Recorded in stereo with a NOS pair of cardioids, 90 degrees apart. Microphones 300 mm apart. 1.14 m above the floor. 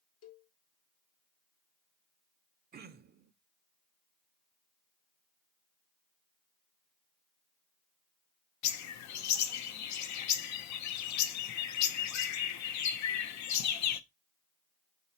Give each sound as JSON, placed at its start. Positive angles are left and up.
{"t": 0.2, "sound": "a cowbell", "azimuth_deg": 55, "distance_m": 0.8}
{"t": 2.7, "sound": "throat clearing", "azimuth_deg": -35, "distance_m": 0.6}
{"t": 8.6, "sound": "a bird", "azimuth_deg": 65, "distance_m": 0.6}